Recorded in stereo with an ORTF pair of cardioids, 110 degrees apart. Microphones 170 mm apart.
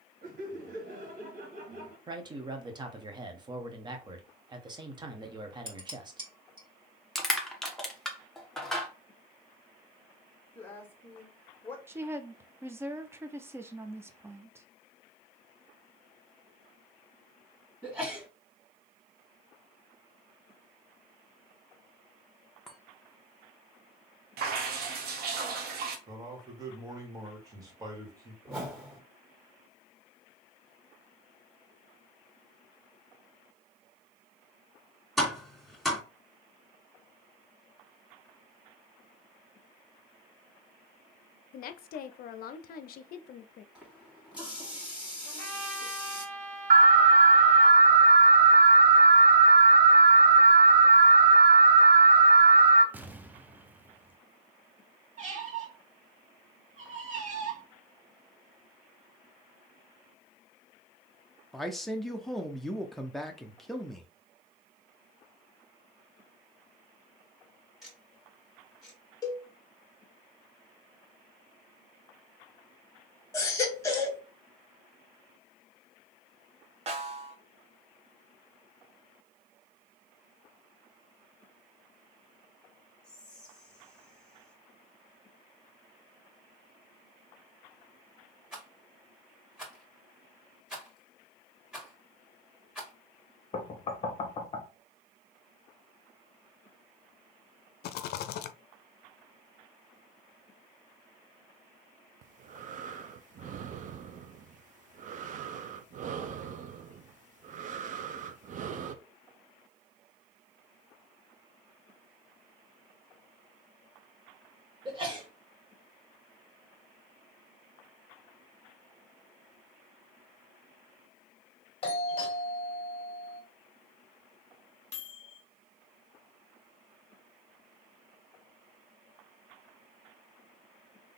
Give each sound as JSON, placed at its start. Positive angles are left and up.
{"t": 0.2, "sound": "laughter", "azimuth_deg": -50, "distance_m": 2.0}
{"t": 2.1, "sound": "a man speaking", "azimuth_deg": -25, "distance_m": 1.3}
{"t": 5.7, "sound": "dishes clattering", "azimuth_deg": -30, "distance_m": 2.5}
{"t": 7.2, "sound": "crushing", "azimuth_deg": 0, "distance_m": 1.4}
{"t": 10.6, "sound": "a woman speaking", "azimuth_deg": 10, "distance_m": 2.0}
{"t": 11.9, "sound": "a woman speaking", "azimuth_deg": -15, "distance_m": 0.8}
{"t": 17.8, "sound": "a sneeze", "azimuth_deg": -10, "distance_m": 3.0}
{"t": 22.7, "sound": "a chime", "azimuth_deg": 0, "distance_m": 1.5}
{"t": 24.4, "sound": "dripping", "azimuth_deg": -65, "distance_m": 1.2}
{"t": 26.1, "sound": "a man speaking", "azimuth_deg": -20, "distance_m": 2.5}
{"t": 28.4, "sound": "a whoosh", "azimuth_deg": -10, "distance_m": 2.5}
{"t": 35.2, "sound": "tapping", "azimuth_deg": 0, "distance_m": 3.0}
{"t": 41.5, "sound": "a woman speaking", "azimuth_deg": 60, "distance_m": 0.6}
{"t": 43.8, "sound": "a running tap", "azimuth_deg": -5, "distance_m": 2.5}
{"t": 45.2, "sound": "a trumpet", "azimuth_deg": -45, "distance_m": 2.0}
{"t": 46.7, "sound": "an alarm", "azimuth_deg": -55, "distance_m": 2.5}
{"t": 52.9, "sound": "an explosion", "azimuth_deg": -10, "distance_m": 0.7}
{"t": 55.2, "sound": "a squeak", "azimuth_deg": -45, "distance_m": 1.8}
{"t": 61.5, "sound": "a man speaking", "azimuth_deg": 0, "distance_m": 0.7}
{"t": 67.8, "sound": "ticking", "azimuth_deg": 0, "distance_m": 2.5}
{"t": 69.2, "sound": "a cowbell", "azimuth_deg": 20, "distance_m": 1.6}
{"t": 73.3, "sound": "a baby crying", "azimuth_deg": 20, "distance_m": 1.6}
{"t": 76.9, "sound": "a snare drum", "azimuth_deg": -40, "distance_m": 1.5}
{"t": 83.0, "sound": "whispering", "azimuth_deg": 5, "distance_m": 2.5}
{"t": 88.5, "sound": "a rattle", "azimuth_deg": -5, "distance_m": 2.5}
{"t": 93.5, "sound": "knocking", "azimuth_deg": 40, "distance_m": 1.2}
{"t": 97.8, "sound": "a rattle", "azimuth_deg": 70, "distance_m": 0.5}
{"t": 102.2, "sound": "breathing", "azimuth_deg": -50, "distance_m": 0.6}
{"t": 114.8, "sound": "a sneeze", "azimuth_deg": -30, "distance_m": 2.5}
{"t": 121.8, "sound": "a doorbell", "azimuth_deg": 35, "distance_m": 2.0}
{"t": 124.9, "sound": "a microwave", "azimuth_deg": 40, "distance_m": 1.0}